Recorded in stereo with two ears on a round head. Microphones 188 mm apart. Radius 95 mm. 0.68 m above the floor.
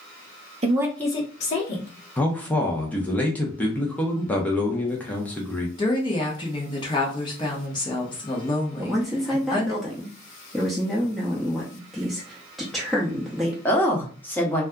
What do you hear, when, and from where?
0.6 s a woman speaking: 35° right (ahead or behind), 0.6 m; by 1.9 s 50° left (ahead or behind), 1.3 m
2.2 s a man speaking: 10° left (ahead or behind), 0.6 m
5.8 s a woman speaking: 25° left (ahead or behind), 0.8 m
8.8 s a woman speaking: centre (ahead or behind), 0.5 m
13.7 s a woman speaking: 10° left (ahead or behind), 0.8 m